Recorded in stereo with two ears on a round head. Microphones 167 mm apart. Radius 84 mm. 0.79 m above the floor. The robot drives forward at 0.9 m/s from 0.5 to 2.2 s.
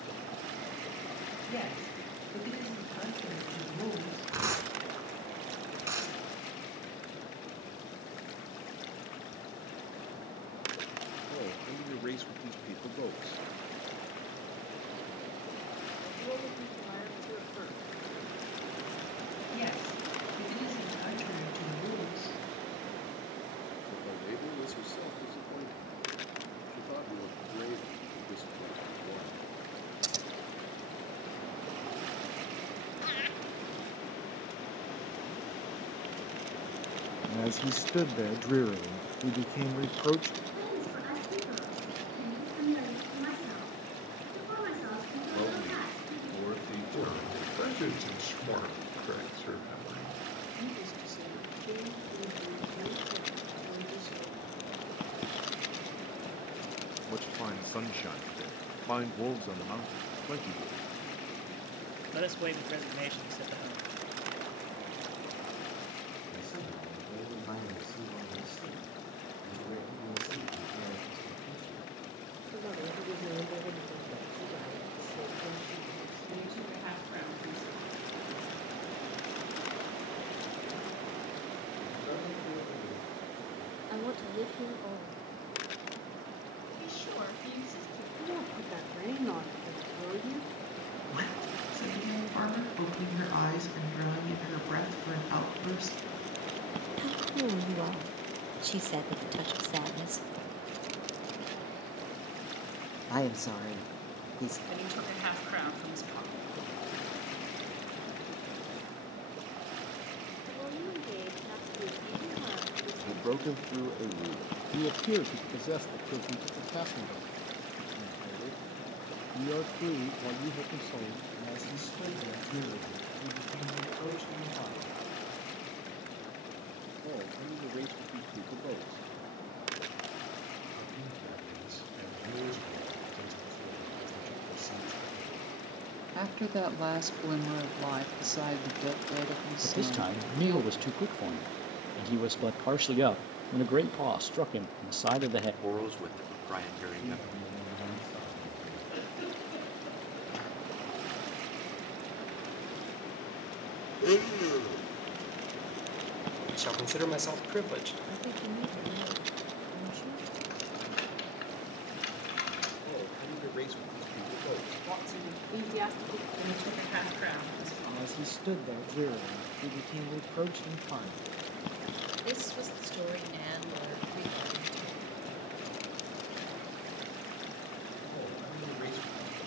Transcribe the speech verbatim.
Yes, but because of the contrary to the rules. Oh, when did you race with these paper boats? You only complied to it first. Yes, if it isn't contrary to the rules. Well, Mabel was herself disappointed. She thought you looked great and this place was warm. As he stood there drearily, he became reproachful. Lonely, Dorothy turned. That isn't smart, cried Sir Henry. Needless to say, Jane and very quickly much fine sunshine today. Fine wolves on the mountain. Plenty wolves. Let us wait with resignation, said the Hun. Somehow, all the violence seemed unrealistic, as where he was asleep in their expectation. 看到的这就是人们的那种本质感，是跟是一个。And you took a half crown from Swan. I want to live here always. Be sure, he insisted. You won't put that ring on again, will you? What? Said the young farmer, opening her eyes and drawing in her breath for an outburst. How cruel you are, she said with a touch of sadness. I am sorry, he said. And he took a half crown from his pocket. Had broken through a roof. You appear to possess the privilege of the castle guard, returned Henry. We are free while you have been sold. And as he stood there drearily, he became reproached in the heart. Oh, I need to race with these paper boats. I think, Baggins, and yours will, just before the messenger proceeds to Haven. After that last glimmer of life beside the deathbed of his son. But this time, the meal was too quick for him, and he was but partially up when a great paw struck him on the side of the head. Quarrels with the proprietary government. I shall consider myself privileged. I think you need to, really, don't you? Oh, I need to race with these paper boats. Watson enthusiastically. Then he took a half crown from his pocket. As he stood there drearily, he became reproached in part. This was the story Nan learned regarding Toad. Oh, I need to race with these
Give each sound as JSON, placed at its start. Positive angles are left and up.
{"t": 1.5, "sound": "a woman speaking", "side_deg": 15, "distance_m": 4.5}
{"t": 4.3, "sound": "tearing paper", "side_deg": -15, "distance_m": 4.0}
{"t": 11.3, "sound": "a man speaking", "side_deg": 50, "distance_m": 0.7}
{"t": 16.0, "sound": "a man speaking", "side_deg": 20, "distance_m": 3.0}
{"t": 19.5, "sound": "a woman speaking", "side_deg": 55, "distance_m": 5.5}
{"t": 23.9, "sound": "a man speaking", "side_deg": 50, "distance_m": 1.5}
{"t": 30.0, "sound": "scissors", "side_deg": -20, "distance_m": 1.5}
{"t": 33.0, "sound": "laughter", "side_deg": 40, "distance_m": 1.2}
{"t": 37.3, "sound": "a man speaking", "side_deg": 15, "distance_m": 0.5}
{"t": 40.4, "sound": "a woman speaking", "side_deg": -70, "distance_m": 8.0}
{"t": 45.3, "sound": "a man speaking", "side_deg": 70, "distance_m": 3.0}
{"t": 46.9, "sound": "a man speaking", "side_deg": 70, "distance_m": 3.0}
{"t": 50.6, "sound": "a woman speaking", "side_deg": -50, "distance_m": 3.0}
{"t": 57.1, "sound": "a man speaking", "side_deg": 10, "distance_m": 0.6}
{"t": 62.1, "sound": "a man speaking", "side_deg": -50, "distance_m": 1.1}
{"t": 66.3, "sound": "a man speaking", "side_deg": 25, "distance_m": 9.5}
{"t": 72.5, "sound": "a woman speaking", "side_deg": -10, "distance_m": 3.0}
{"t": 76.3, "sound": "a woman speaking", "side_deg": -25, "distance_m": 9.5}
{"t": 81.8, "sound": "a man speaking", "side_deg": 50, "distance_m": 7.5}
{"t": 83.9, "sound": "a woman speaking", "side_deg": -30, "distance_m": 1.1}
{"t": 86.7, "sound": "a woman speaking", "side_deg": 75, "distance_m": 3.5}
{"t": 88.2, "sound": "a woman speaking", "side_deg": -10, "distance_m": 3.0}
{"t": 91.1, "sound": "a woman speaking", "side_deg": 70, "distance_m": 5.0}
{"t": 97.0, "sound": "a woman speaking", "side_deg": -30, "distance_m": 1.2}
{"t": 103.1, "sound": "a man speaking", "side_deg": 20, "distance_m": 0.9}
{"t": 104.7, "sound": "a woman speaking", "side_deg": -80, "distance_m": 4.0}
{"t": 110.5, "sound": "a woman speaking", "side_deg": -10, "distance_m": 2.0}
{"t": 113.0, "sound": "a man speaking", "side_deg": -20, "distance_m": 1.1}
{"t": 114.7, "sound": "a man speaking", "side_deg": 25, "distance_m": 0.6}
{"t": 121.4, "sound": "a man speaking", "side_deg": 35, "distance_m": 4.0}
{"t": 127.0, "sound": "a man speaking", "side_deg": -40, "distance_m": 0.9}
{"t": 130.7, "sound": "a man speaking", "side_deg": -50, "distance_m": 3.5}
{"t": 136.2, "sound": "a woman speaking", "side_deg": -25, "distance_m": 1.1}
{"t": 139.6, "sound": "a man speaking", "side_deg": -25, "distance_m": 0.8}
{"t": 145.6, "sound": "a man speaking", "side_deg": -10, "distance_m": 2.0}
{"t": 146.9, "sound": "a man speaking", "side_deg": 20, "distance_m": 5.0}
{"t": 148.9, "sound": "a giggle", "side_deg": 45, "distance_m": 8.0}
{"t": 150.3, "sound": "a splash", "side_deg": 35, "distance_m": 4.5}
{"t": 154.0, "sound": "a blender", "side_deg": 85, "distance_m": 0.6}
{"t": 156.5, "sound": "a man speaking", "side_deg": 0, "distance_m": 2.5}
{"t": 158.1, "sound": "a woman speaking", "side_deg": -45, "distance_m": 1.2}
{"t": 160.5, "sound": "typing on a keyboard", "side_deg": 55, "distance_m": 2.0}
{"t": 162.8, "sound": "a man speaking", "side_deg": 55, "distance_m": 2.0}
{"t": 164.9, "sound": "a woman speaking", "side_deg": -15, "distance_m": 3.0}
{"t": 166.4, "sound": "a woman speaking", "side_deg": -65, "distance_m": 9.5}
{"t": 167.9, "sound": "a man speaking", "side_deg": -30, "distance_m": 1.2}
{"t": 172.2, "sound": "a woman speaking", "side_deg": -45, "distance_m": 2.5}
{"t": 178.1, "sound": "a man speaking", "side_deg": 60, "distance_m": 5.0}